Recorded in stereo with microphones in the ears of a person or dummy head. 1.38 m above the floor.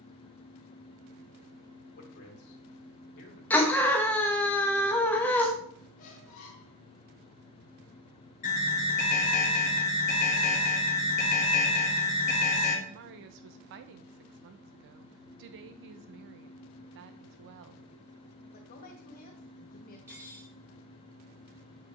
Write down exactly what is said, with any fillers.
Marius was fighting six months ago. Today he is married. That is well. Let go my two hands and give me a kiss.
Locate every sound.
2.0 s a man speaking: 60° left (ahead or behind), 2.5 m
3.5 s a scream: 15° left (ahead or behind), 1.3 m
6.0 s a squeak: 45° left (ahead or behind), 1.9 m
8.4 s an alarm: 40° left (ahead or behind), 1.2 m
12.9 s a woman speaking: 60° right (ahead or behind), 0.6 m
18.5 s a woman speaking: 50° left (ahead or behind), 1.7 m
20.1 s cutlery clinking: 15° right (ahead or behind), 2.5 m